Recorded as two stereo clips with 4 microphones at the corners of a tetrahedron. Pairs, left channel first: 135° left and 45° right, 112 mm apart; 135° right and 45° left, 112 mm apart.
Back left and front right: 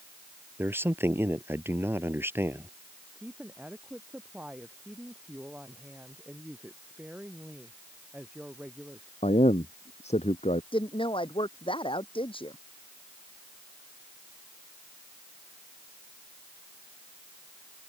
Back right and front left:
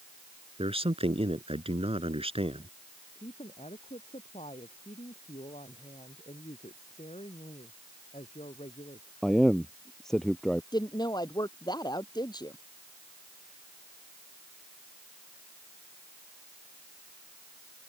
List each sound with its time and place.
0.6 s a man speaking: 25° left
3.1 s a woman speaking: 120° right
9.2 s a man speaking: 140° left
10.7 s a woman speaking: 175° left